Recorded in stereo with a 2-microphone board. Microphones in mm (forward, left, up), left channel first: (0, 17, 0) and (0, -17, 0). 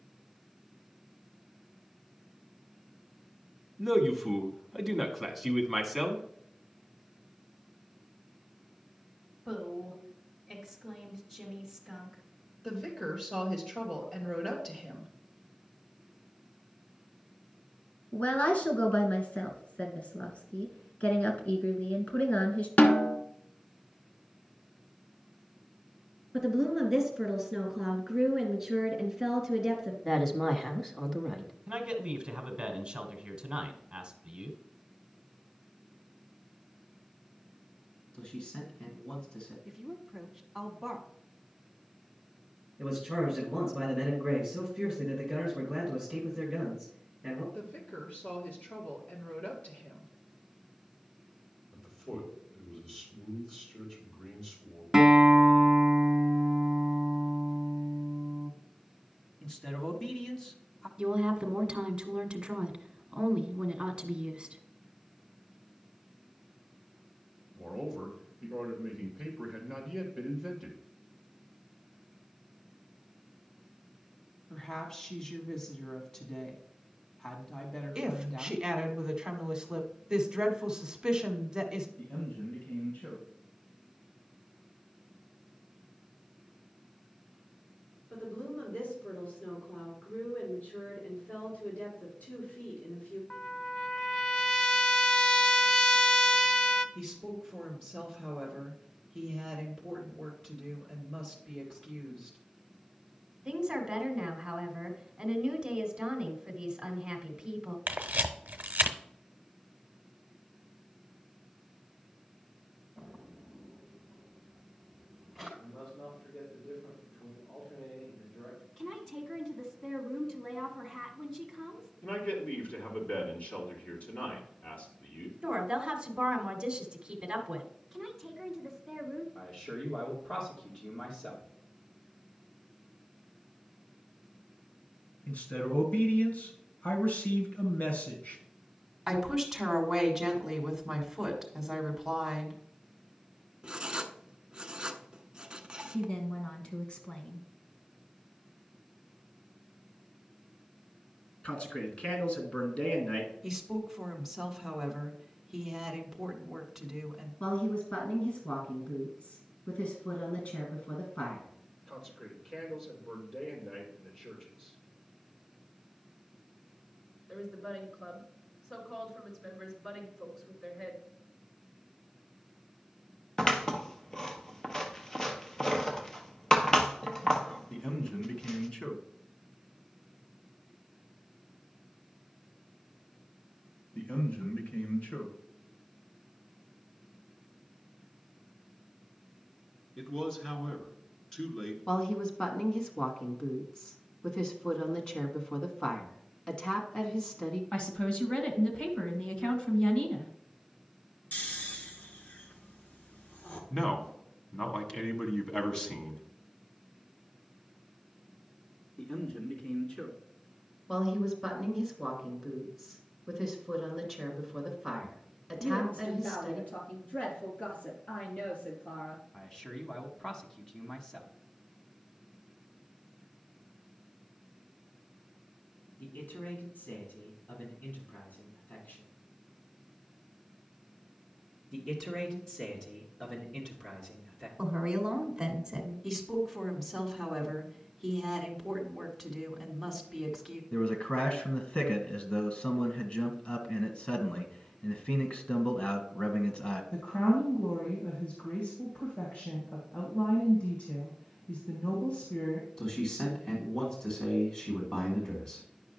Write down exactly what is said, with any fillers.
No, you fool, I do not class you with myself. "Boo!" exclaimed Jimmy Skunk. The vicar saw his trouble and rode up to him. "Well, I shall go by myself," said Wessolowski, getting up eagerly and putting on his... But the bloom of this fertile snow cloud grew and matured and fell to a depth of... "That is my house on the right." "Can I get leave to have a bed and shelter here tonight?" asked the youth. So she sent at once to say, "If you approach, I'll bark." It was charged at once by the men in gray so fiercely that the gunners were glad to escape with their guns. And the vicar saw his trouble and rode up to him. At the foot, it was a smooth stretch of green sward. Instead of obedience, you will have the more time to learn to draw it, only when it ought to be used. Moreover, the art of making paper had not yet been invented. Perhaps she's your visitor of today. Hadn't I better If, find out? She added with a tremulous lip, this dreadful suspicion that is... The engine became choked. But the bloom of this fertile snow cloud grew and matured and fell to a depth of two feet in a few... He spoke for himself, however. He had important work to do and must be excused. Things are better now, however, and a new day is dawning for these unhappy people. We must not forget the difference between alternating and direct... Can I take her into the spare room to lay off her hat when she comes? Can I get leave to have a bed and shelter here tonight? Asked the youth. Sure, they'll have to borrow more dishes to keep it up with. Can I take her into the spare room? I assure you I will prosecute you myself. Instead of obedience, I received a message. I pushed her away gently with my foot as I replied. He then went on to explain. Consecrated candles had burned day and night. He spoke for himself, however. He had important work to do, and while he was buttoning his walking boots, with his foot on the chair before the fire. Consecrated candles had burned day and night in the churches. There was the Budding Club, so called from its members budding folks with their head. The engine became choked. The engine became choked. It was, however, too late. While he was buttoning his walking boots, with his foot on the chair before the fire, a tap at his study. I suppose you read it in the paper in the account from Yanina. No, not like anybody you've ever seen. The engine became choked. While he was buttoning his walking boots, with his foot on the chair before the fire, a tap at his study. You're talking dreadful gossip. I know, said Clara. I assure you I will prosecute you myself. The iterated satiety of an enterprising affection. The iterated satiety of an enterprising affection. Well, hurry along then, said he. Spoke for himself, however. He had important work to do and must be excused. There was a crash from the thicket as though someone had jumped up in it suddenly, and the phoenix stumbled out, rubbing its eye. The crowning glory of his graceful perfection of outline and detail is the noble spirit. So she sent at once to say she would buy the dress.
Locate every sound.
3.8 s a man speaking: centre (ahead or behind), 1.1 m
9.4 s a woman speaking: 10° left (ahead or behind), 3 m
12.6 s a woman speaking: 15° left (ahead or behind), 3.5 m
18.1 s a woman speaking: 50° left (ahead or behind), 2 m
22.8 s a snare drum: 55° left (ahead or behind), 0.7 m
26.3 s a woman speaking: 5° right (ahead or behind), 2.5 m
30.0 s a woman speaking: 5° left (ahead or behind), 1.0 m
31.7 s a man speaking: 30° right (ahead or behind), 1.2 m
38.1 s a man speaking: 40° left (ahead or behind), 1.9 m
39.6 s a woman speaking: 5° right (ahead or behind), 1.1 m
42.8 s a man speaking: centre (ahead or behind), 2 m
47.5 s a woman speaking: 65° left (ahead or behind), 2.5 m
51.7 s a man speaking: 20° left (ahead or behind), 4.5 m
54.9 s a guitar: 10° right (ahead or behind), 0.9 m
59.4 s a man speaking: 20° left (ahead or behind), 1.0 m
61.0 s a woman speaking: 25° right (ahead or behind), 1.5 m
67.6 s a man speaking: 10° left (ahead or behind), 2.5 m
74.5 s a woman speaking: 20° left (ahead or behind), 1.0 m
78.0 s a woman speaking: 20° right (ahead or behind), 1.0 m
82.0 s a man speaking: 70° left (ahead or behind), 3 m
88.1 s a woman speaking: 65° left (ahead or behind), 3.5 m
93.3 s a trumpet: 25° left (ahead or behind), 0.6 m
97.0 s a woman speaking: 15° left (ahead or behind), 2.5 m
103.5 s a woman speaking: 25° right (ahead or behind), 1.2 m
107.9 s a camera shutter: 65° right (ahead or behind), 0.8 m
113.0 s a drawer: 15° left (ahead or behind), 4 m
115.6 s a man speaking: 50° left (ahead or behind), 4.5 m
118.8 s a woman speaking: 15° left (ahead or behind), 1.7 m
122.0 s a man speaking: 60° left (ahead or behind), 3 m
125.4 s a woman speaking: 25° right (ahead or behind), 1.1 m
127.9 s a woman speaking: 5° left (ahead or behind), 1.5 m
129.3 s a man speaking: 30° left (ahead or behind), 4 m
135.3 s a man speaking: 60° left (ahead or behind), 2 m
139.1 s a woman speaking: 10° right (ahead or behind), 1.5 m
143.6 s writing: 25° right (ahead or behind), 0.7 m
145.9 s a woman speaking: 35° left (ahead or behind), 1.3 m
151.4 s a man speaking: 40° left (ahead or behind), 2.5 m
153.4 s a woman speaking: 5° right (ahead or behind), 1.3 m
157.4 s a woman speaking: 50° left (ahead or behind), 2.5 m
161.9 s a man speaking: 20° left (ahead or behind), 3.5 m
167.3 s a woman speaking: 15° left (ahead or behind), 2.5 m
173.4 s scissors: 15° left (ahead or behind), 0.9 m
177.7 s a man speaking: 25° left (ahead or behind), 1.0 m
183.9 s a man speaking: 60° left (ahead or behind), 2.5 m
190.0 s a man speaking: 20° left (ahead or behind), 1.8 m
191.9 s a woman speaking: 25° left (ahead or behind), 1.4 m
197.7 s a woman speaking: 30° left (ahead or behind), 1.6 m
201.3 s snoring: 60° left (ahead or behind), 1.2 m
203.7 s a man speaking: 25° left (ahead or behind), 1.1 m
209.0 s a man speaking: 25° left (ahead or behind), 2 m
210.9 s a woman speaking: 5° left (ahead or behind), 2.5 m
215.6 s a woman speaking: 50° left (ahead or behind), 3.5 m
219.3 s a man speaking: 20° left (ahead or behind), 1.0 m
226.0 s a man speaking: 70° left (ahead or behind), 4 m
231.7 s a man speaking: 20° left (ahead or behind), 2.5 m
234.6 s a woman speaking: 20° right (ahead or behind), 1.0 m
236.0 s a woman speaking: 5° left (ahead or behind), 1.6 m
240.7 s a man speaking: 40° left (ahead or behind), 1.6 m
246.9 s a woman speaking: 55° left (ahead or behind), 2.5 m
252.8 s a man speaking: 25° left (ahead or behind), 1.7 m